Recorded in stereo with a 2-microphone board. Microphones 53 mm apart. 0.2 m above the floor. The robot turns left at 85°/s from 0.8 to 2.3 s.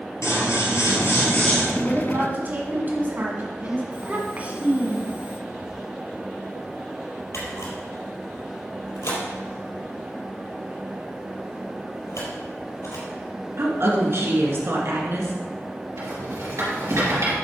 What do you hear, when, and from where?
0.2 s scissors: 80° left, 2.5 m; by 1.7 s 10° left, 2.5 m
1.8 s a woman speaking: 60° right, 1.6 m; by 3.8 s 105° right, 1.6 m
3.9 s a child speaking: 30° right (ahead or behind), 1.3 m
7.3 s a camera shutter: 70° left (ahead or behind), 4 m
13.6 s a woman speaking: 60° right (ahead or behind), 2.5 m
16.0 s a rattle: 70° right (ahead or behind), 3.5 m